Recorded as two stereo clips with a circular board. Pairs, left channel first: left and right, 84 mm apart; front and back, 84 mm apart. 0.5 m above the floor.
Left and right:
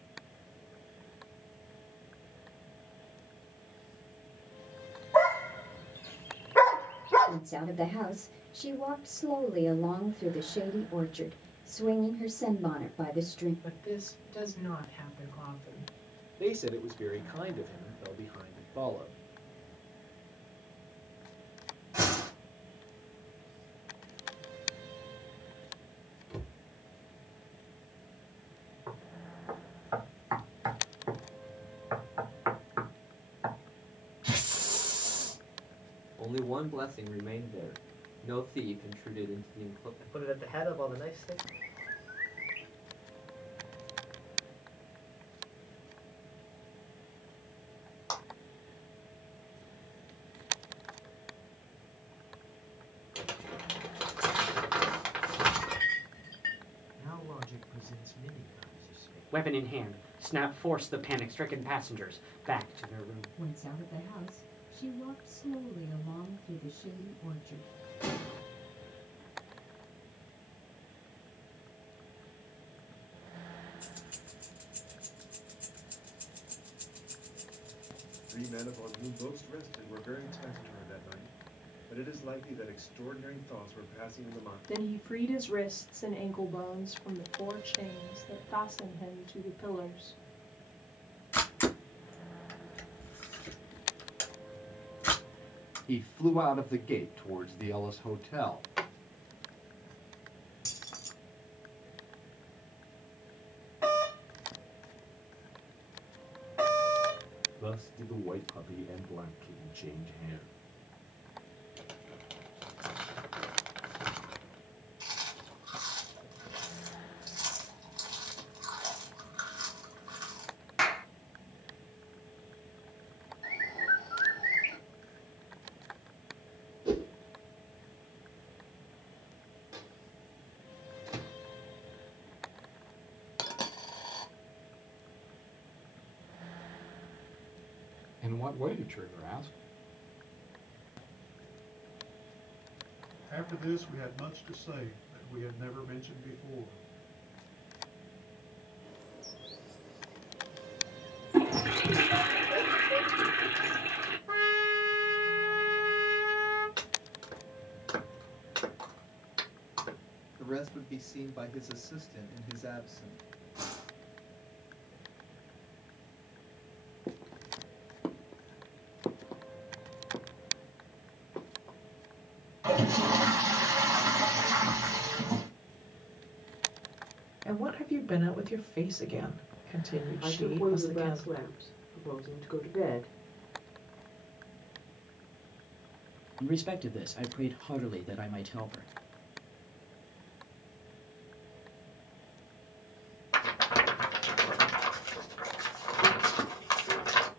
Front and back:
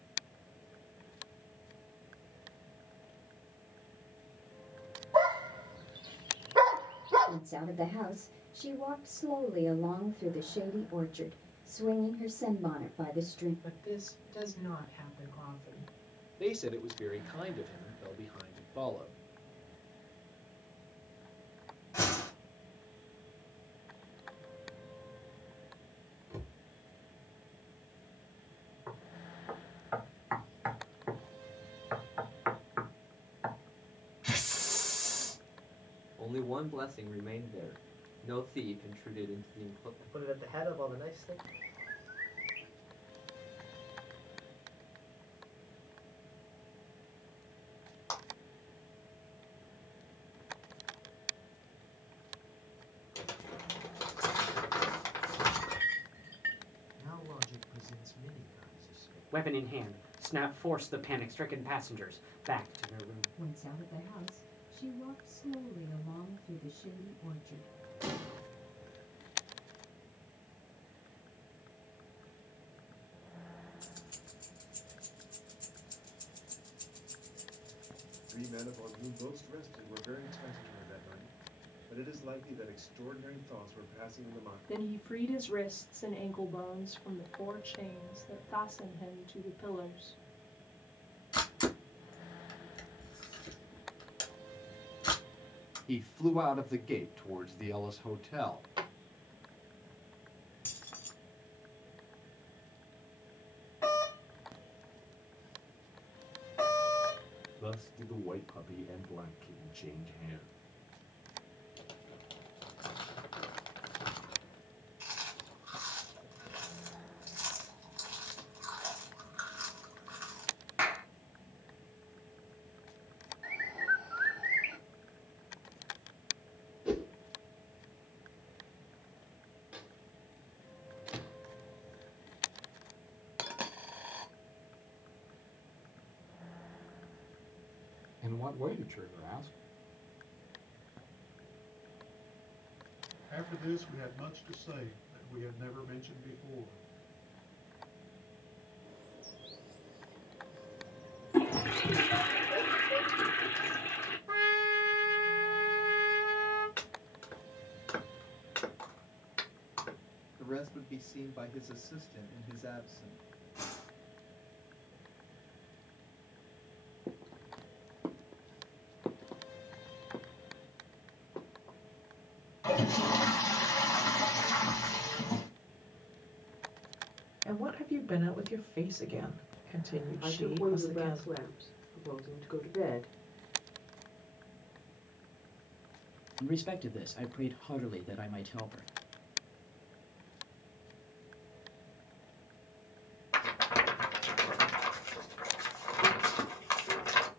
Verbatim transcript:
Once out of the house, she walked slowly along through the shady orchard, swinging her sunbonnet by the stream. But this does not happen often. They said it was very kind of him and fell behind and followed. Only one blessing remained there. No thief intruded into the enclosure. Put it at the head of all the nice things. Now logic presents many kinds of space. Weapon in hand, Snap forced the panic-stricken passengers back to their room. Once out of the house, she walked slowly along through the shady orchard. Three men upon whom boats rested were very expectant that night, but it is likely that extraordinary thoughts were passing in the mind. Then he freed his wrists and ankle bones from the four chains that fastened him to the pillars. He flew out of the gate towards the Ellis Hotel. Thus did the white puppy and black kitten change hands. In what way, did Trigger ask? After this, we had much to say that we had never mentioned before. The rest would be seen by his assistant in his absence. And what have you been at with your face again? Continued I she. I took one of the brass lamps, proposing to go to bed. In respect of this, I prayed heartily that I might help her.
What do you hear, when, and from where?
5.1 s a dog barking: 150° left, 0.5 m
7.3 s a woman speaking: 170° right, 1.1 m
13.6 s a woman speaking: 30° left, 1.9 m
16.4 s a man speaking: 105° right, 0.7 m
21.9 s a whoosh: 45° right, 2.0 m
26.3 s a cupboard door: 170° right, 0.8 m
28.9 s knocking: 115° right, 0.8 m
34.2 s a hiss: 85° right, 1.0 m
36.2 s a man speaking: 130° right, 1.0 m
40.0 s a man speaking: 160° left, 1.4 m
41.5 s a bird: 145° right, 2.0 m
48.1 s a clap: 50° left, 1.6 m
53.1 s crumpling: 20° right, 1.1 m
55.6 s a clink: 125° left, 1.0 m
57.0 s a man speaking: 145° right, 2 m
59.3 s a man speaking: 155° right, 1.0 m
63.4 s a woman speaking: 40° left, 2 m
68.0 s an explosion: 140° left, 1.5 m
73.8 s keys jangling: 25° right, 1.1 m
78.3 s a man speaking: 150° left, 1.4 m
84.7 s a woman speaking: 40° left, 0.8 m
91.3 s a camera shutter: 25° left, 1.2 m
95.9 s a man speaking: 90° left, 0.8 m
98.8 s a drawer: 175° left, 0.6 m
100.7 s keys jangling: 55° left, 0.7 m
103.8 s a doorbell: 40° right, 2.5 m
107.6 s a man speaking: 75° right, 0.9 m
111.8 s crumpling: 15° right, 0.6 m
115.0 s chewing: 120° right, 1.3 m
120.8 s a clap: 170° left, 0.8 m
123.4 s a bird: 110° left, 1.0 m
126.8 s a whoosh: 105° right, 1.1 m
129.7 s a microwave: 115° right, 0.8 m
133.4 s a dropped coin: 115° left, 0.6 m
138.2 s a man speaking: 160° right, 0.9 m
143.3 s a man speaking: 140° right, 2 m
148.8 s a bird: 175° left, 0.7 m
151.3 s a toilet flushing: 50° right, 0.6 m
154.3 s a trumpet: 135° right, 0.9 m
156.8 s chopping: 65° right, 1.3 m
160.4 s a man speaking: straight ahead, 1.0 m
163.6 s a whoosh: 50° right, 1.1 m
167.1 s footsteps: 170° right, 0.9 m; by 171.8 s 40° left, 1.8 m
172.6 s a toilet flushing: 45° right, 0.6 m
177.4 s a woman speaking: 155° right, 1.2 m
180.2 s a woman speaking: 55° left, 0.9 m
186.4 s a man speaking: 40° right, 0.7 m
193.3 s a rattle: 50° left, 0.9 m